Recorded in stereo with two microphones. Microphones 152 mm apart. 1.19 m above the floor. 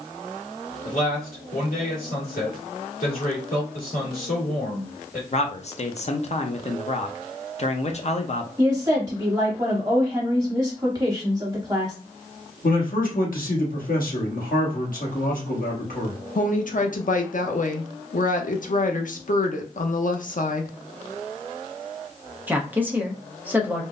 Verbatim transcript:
At last, one day at sunset, Desiree felt the sun so warm that Robert stayed some time within the rock, during which Ali Baba... He is said to be like one of O. Henry's misquotations of the class. When I first went to see the professor in the Harvard Psychological Laboratory... Pony tried to bite that way, whereat its rider spurred it on the left side. Jack is here, said Lord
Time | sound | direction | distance
0.8 | a man speaking | 75° left (ahead or behind) | 2 m
5.3 | a man speaking | 45° left (ahead or behind) | 0.6 m
8.6 | a woman speaking | 20° right (ahead or behind) | 1.3 m
12.6 | a man speaking | 70° left (ahead or behind) | 1.3 m
16.4 | a woman speaking | 60° left (ahead or behind) | 0.7 m
22.5 | a woman speaking | 10° right (ahead or behind) | 0.7 m